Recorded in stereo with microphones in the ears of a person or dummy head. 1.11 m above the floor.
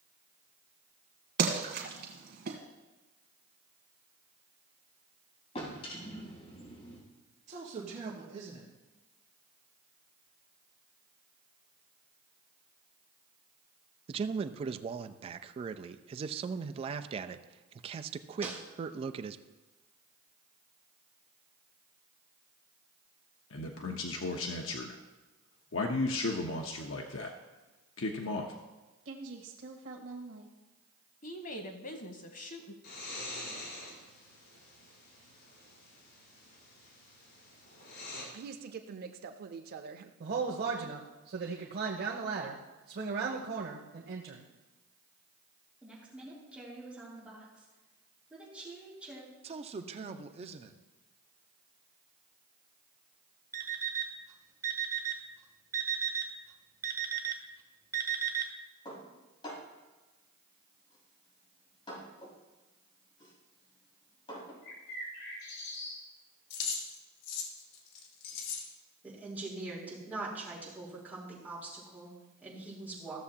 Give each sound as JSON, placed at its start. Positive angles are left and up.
{"t": 1.4, "sound": "a splash", "side_deg": -45, "distance_m": 1.4}
{"t": 5.5, "sound": "a drawer", "side_deg": 35, "distance_m": 4.0}
{"t": 7.5, "sound": "a man speaking", "side_deg": -45, "distance_m": 1.8}
{"t": 14.1, "sound": "a man speaking", "side_deg": -40, "distance_m": 0.6}
{"t": 18.4, "sound": "a snare drum", "side_deg": -15, "distance_m": 3.0}
{"t": 23.5, "sound": "a man speaking", "side_deg": 75, "distance_m": 0.9}
{"t": 29.1, "sound": "a woman speaking", "side_deg": -60, "distance_m": 1.5}
{"t": 31.2, "sound": "a woman speaking", "side_deg": 45, "distance_m": 1.0}
{"t": 32.8, "sound": "snoring", "side_deg": 65, "distance_m": 4.0}
{"t": 38.3, "sound": "a woman speaking", "side_deg": -50, "distance_m": 0.6}
{"t": 40.2, "sound": "a man speaking", "side_deg": -50, "distance_m": 1.0}
{"t": 45.8, "sound": "a woman speaking", "side_deg": -10, "distance_m": 3.0}
{"t": 49.4, "sound": "a man speaking", "side_deg": -30, "distance_m": 0.6}
{"t": 53.5, "sound": "an alarm clock", "side_deg": -20, "distance_m": 1.3}
{"t": 58.9, "sound": "dishes clattering", "side_deg": 25, "distance_m": 5.5}
{"t": 64.6, "sound": "a bird", "side_deg": 75, "distance_m": 5.0}
{"t": 66.5, "sound": "keys jangling", "side_deg": 65, "distance_m": 2.0}
{"t": 69.0, "sound": "a woman speaking", "side_deg": -15, "distance_m": 4.0}